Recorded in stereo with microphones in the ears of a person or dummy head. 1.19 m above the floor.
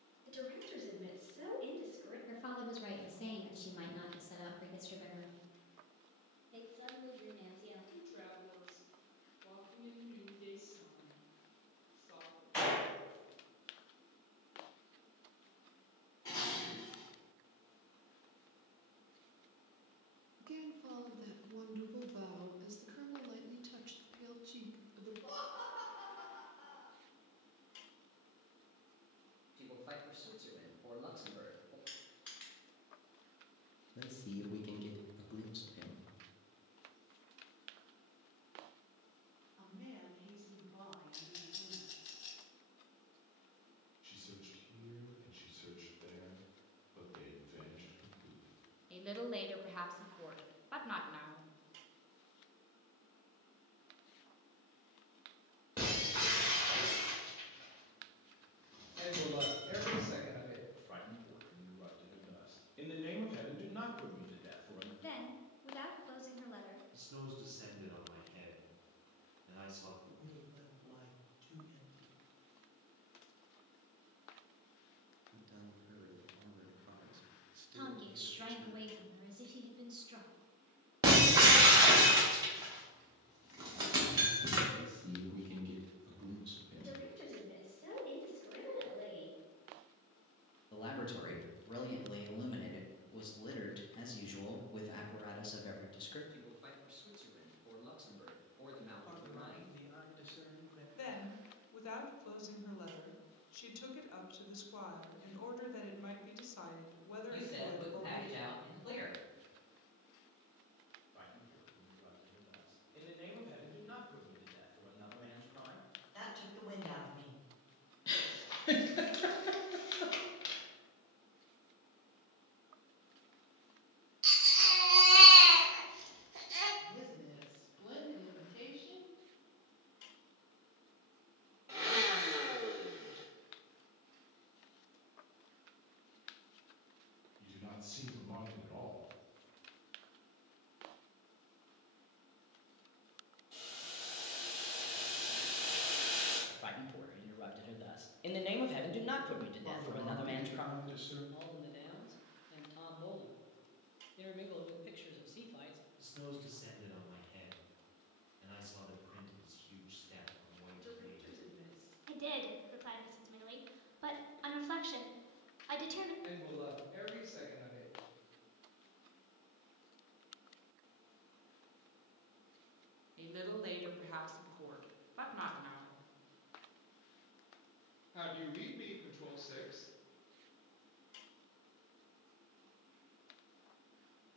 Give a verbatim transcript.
The directors admit so indiscreet. Her father was right in saying that she might not have set out for history better. It suddenly drew Nancy out. Two travelers walking in the noonday sun. Softly. Again followed that wonderful bow as the colonel lightly touched the pale cheek of the... People fight for Switzerland or Luxembourg. Let's see if we can get a glimpse of him. A man hastened by under the trees. She searched here and she searched there, but they had vanished completely. A little later perhaps he would, but not now. Angela, every second of it. The frightened workman erupted in dust. In the name of heaven, do not put me to death for an... Then, without closing her letter... The snows descended on my head, and I saw the little lamp lying too empty. He unheard the armored cars. Tanguy shrank away from her as if he had been struck. Let's see if we can get a glimpse of him. The directors admit so indiscriminately. The laboratory, brilliantly illuminated, was littered, as usual, with apparatus of every description. People fight for Switzerland, or Luxembourg, or the mouth of the Rhine. The undiscerning... Then, without closing her letter, she took it up to the squire in order that it might be decided whether you it said would put the package out and clear. Frightened workman erupted in dust. In the name of heaven, do not put me to death for another man's crime. That took the wind out of me. Isn't it a splendid imitation? You do not seem to mind at all. Frightened portman interrupted her thus. In the name of heaven, do not put me to death for another man's crime. All in the Downs and Tom Bowler. Intermingled with pictures of sea fights. The snows descended on my head, and I saw the print of his huge step on white paper. I did, replied Missus Minley, but on reflection, I determined... And will love every second of it. A little later perhaps in court, but not now. How do you read me, Control six?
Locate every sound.
0.2 s a woman speaking: 45° right (ahead or behind), 1.4 m; by 2.2 s 30° right (ahead or behind), 2 m
2.3 s a woman speaking: 30° left (ahead or behind), 0.5 m
6.5 s a woman speaking: 35° right (ahead or behind), 1.1 m
7.9 s a woman speaking: 30° left (ahead or behind), 1.4 m
12.5 s a gunshot: 5° left (ahead or behind), 1.9 m
16.2 s dishes clattering: 20° left (ahead or behind), 1.4 m
20.4 s a woman speaking: 50° right (ahead or behind), 0.5 m
25.2 s laughter: 10° right (ahead or behind), 1.9 m
29.6 s a man speaking: 20° right (ahead or behind), 0.5 m
31.9 s crushing: 10° left (ahead or behind), 1.1 m
34.0 s a man speaking: 50° left (ahead or behind), 0.5 m
39.6 s a woman speaking: 10° right (ahead or behind), 1.5 m
41.1 s a rattle: 60° left (ahead or behind), 0.6 m
44.0 s a man speaking: centre (ahead or behind), 1.5 m
48.9 s a woman speaking: 5° right (ahead or behind), 0.5 m
55.8 s breaking glass: 15° right (ahead or behind), 1.9 m
59.0 s a woman speaking: 20° right (ahead or behind), 1.1 m
60.8 s a man speaking: centre (ahead or behind), 0.7 m
65.0 s a woman speaking: 10° left (ahead or behind), 0.7 m
66.9 s a man speaking: 70° right (ahead or behind), 0.6 m
70.0 s a man speaking: 25° right (ahead or behind), 1.9 m
75.3 s a man speaking: 50° right (ahead or behind), 0.6 m
77.7 s a woman speaking: 25° right (ahead or behind), 0.7 m
81.0 s breaking glass: 20° right (ahead or behind), 0.5 m
84.7 s a man speaking: 25° right (ahead or behind), 0.9 m
86.8 s a woman speaking: 10° right (ahead or behind), 1.3 m
90.7 s a man speaking: 25° left (ahead or behind), 0.6 m
96.3 s a man speaking: 5° right (ahead or behind), 1.0 m
99.0 s a man speaking: 10° left (ahead or behind), 0.9 m
101.0 s a woman speaking: 85° left, 0.7 m
107.3 s a man speaking: 25° left (ahead or behind), 1.9 m
111.1 s a man speaking: centre (ahead or behind), 1.6 m
116.1 s a man speaking: 5° left (ahead or behind), 1.8 m
118.1 s a giggle: 20° left (ahead or behind), 0.6 m
124.2 s a baby crying: 60° right (ahead or behind), 0.7 m
126.8 s a woman speaking: 25° left (ahead or behind), 1.3 m
131.7 s a blender: 20° right (ahead or behind), 0.8 m
137.4 s a man speaking: 5° right (ahead or behind), 1.6 m
143.5 s boiling: centre (ahead or behind), 1.3 m
146.5 s a man speaking: 35° left (ahead or behind), 0.5 m
149.6 s a man speaking: 30° right (ahead or behind), 1.0 m
151.3 s a man speaking: 35° left (ahead or behind), 0.6 m
156.0 s a man speaking: 25° right (ahead or behind), 1.5 m
160.7 s a woman speaking: centre (ahead or behind), 1.7 m
162.1 s a woman speaking: 80° right, 0.6 m
166.2 s a woman speaking: 5° right (ahead or behind), 1.4 m
173.2 s a woman speaking: 60° right (ahead or behind), 0.6 m
178.1 s a woman speaking: 25° left (ahead or behind), 0.7 m